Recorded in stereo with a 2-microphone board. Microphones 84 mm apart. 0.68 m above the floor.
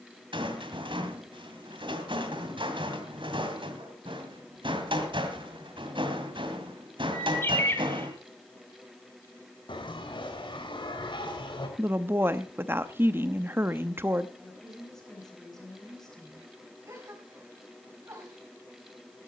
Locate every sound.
0.3 s a rattle: 80° right, 2 m
7.1 s a bird: 30° left (ahead or behind), 2 m
9.7 s a bell: 75° left (ahead or behind), 2.5 m
11.8 s a woman speaking: 25° right (ahead or behind), 0.8 m
14.4 s a woman speaking: 5° left (ahead or behind), 4.5 m
16.9 s a gasp: 35° right (ahead or behind), 5 m